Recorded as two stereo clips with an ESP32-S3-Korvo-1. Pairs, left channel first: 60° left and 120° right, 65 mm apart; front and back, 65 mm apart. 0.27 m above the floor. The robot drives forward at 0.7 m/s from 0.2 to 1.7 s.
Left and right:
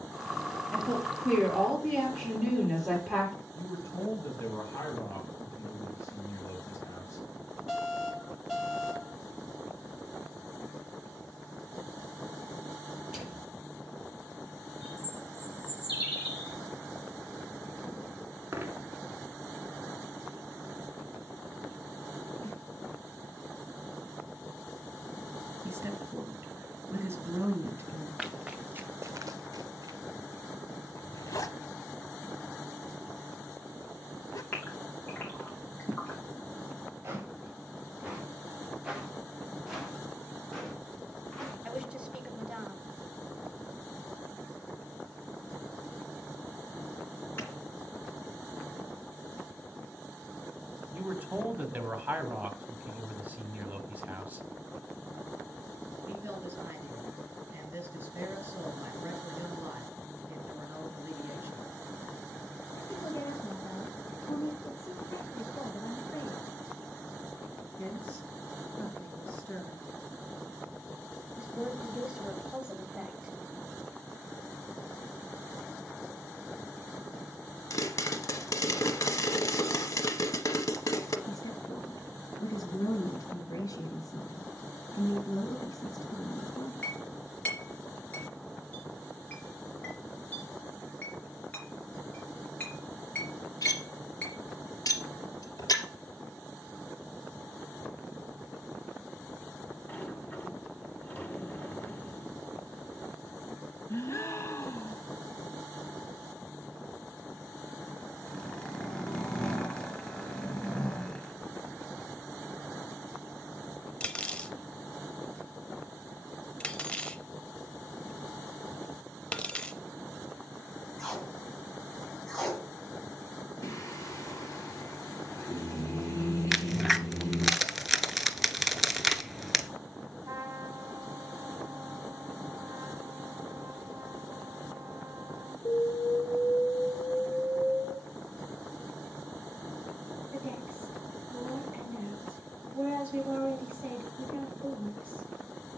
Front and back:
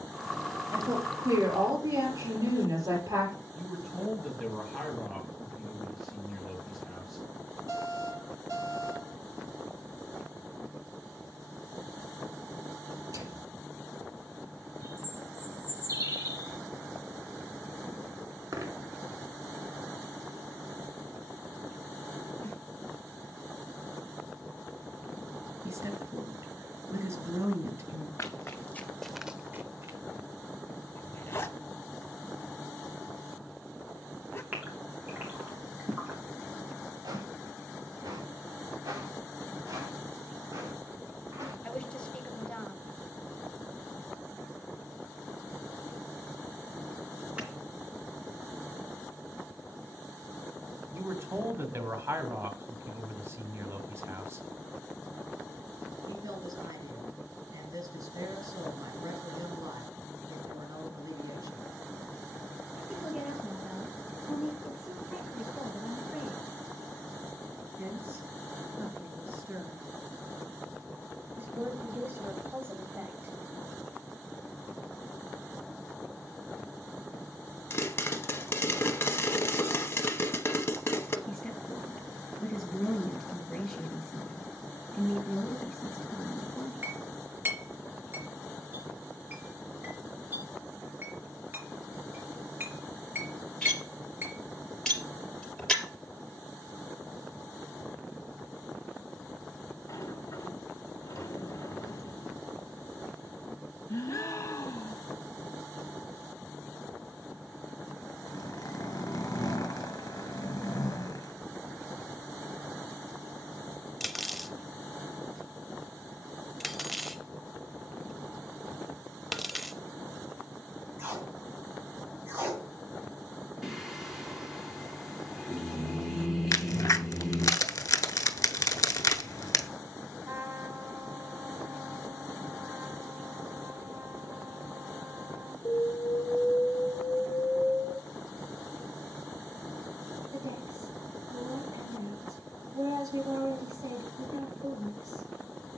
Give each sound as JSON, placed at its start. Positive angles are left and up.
{"t": 0.7, "sound": "a woman speaking", "azimuth_deg": 155, "distance_m": 5.5}
{"t": 3.5, "sound": "a man speaking", "azimuth_deg": 95, "distance_m": 2.0}
{"t": 7.7, "sound": "an alarm", "azimuth_deg": 155, "distance_m": 5.5}
{"t": 13.1, "sound": "a microwave", "azimuth_deg": 160, "distance_m": 6.0}
{"t": 14.8, "sound": "a bird", "azimuth_deg": 160, "distance_m": 3.5}
{"t": 18.5, "sound": "a dropped coin", "azimuth_deg": -170, "distance_m": 1.1}
{"t": 22.4, "sound": "a snare drum", "azimuth_deg": 30, "distance_m": 2.0}
{"t": 25.6, "sound": "a woman speaking", "azimuth_deg": -160, "distance_m": 2.0}
{"t": 28.2, "sound": "running footsteps", "azimuth_deg": -40, "distance_m": 0.9}
{"t": 30.9, "sound": "a zipper", "azimuth_deg": 45, "distance_m": 0.6}
{"t": 34.5, "sound": "a gasp", "azimuth_deg": 120, "distance_m": 3.0}
{"t": 37.0, "sound": "footsteps", "azimuth_deg": -175, "distance_m": 2.5}
{"t": 41.6, "sound": "a woman speaking", "azimuth_deg": -65, "distance_m": 1.1}
{"t": 47.4, "sound": "a clap", "azimuth_deg": 110, "distance_m": 3.0}
{"t": 50.9, "sound": "a man speaking", "azimuth_deg": -170, "distance_m": 1.3}
{"t": 56.1, "sound": "a man speaking", "azimuth_deg": -175, "distance_m": 3.0}
{"t": 62.7, "sound": "a woman speaking", "azimuth_deg": 105, "distance_m": 2.5}
{"t": 67.8, "sound": "a woman speaking", "azimuth_deg": 125, "distance_m": 3.5}
{"t": 71.4, "sound": "a woman speaking", "azimuth_deg": 175, "distance_m": 1.2}
{"t": 77.7, "sound": "a pop", "azimuth_deg": 45, "distance_m": 0.8}
{"t": 81.3, "sound": "a woman speaking", "azimuth_deg": 80, "distance_m": 2.5}
{"t": 86.8, "sound": "a clink", "azimuth_deg": 125, "distance_m": 3.5}
{"t": 93.6, "sound": "cutlery clinking", "azimuth_deg": 80, "distance_m": 3.0}
{"t": 99.9, "sound": "a sliding door", "azimuth_deg": 0, "distance_m": 1.4}
{"t": 103.9, "sound": "a gasp", "azimuth_deg": 25, "distance_m": 0.6}
{"t": 108.2, "sound": "a zipper", "azimuth_deg": -15, "distance_m": 1.7}
{"t": 114.0, "sound": "cutlery clinking", "azimuth_deg": 95, "distance_m": 0.6}
{"t": 121.0, "sound": "tape being pulled", "azimuth_deg": 140, "distance_m": 2.5}
{"t": 123.6, "sound": "singing", "azimuth_deg": 95, "distance_m": 3.0}
{"t": 126.5, "sound": "a crack", "azimuth_deg": -35, "distance_m": 0.6}
{"t": 130.2, "sound": "a trumpet", "azimuth_deg": -145, "distance_m": 1.1}
{"t": 135.7, "sound": "an alarm", "azimuth_deg": 60, "distance_m": 3.0}
{"t": 140.3, "sound": "a woman speaking", "azimuth_deg": 175, "distance_m": 5.5}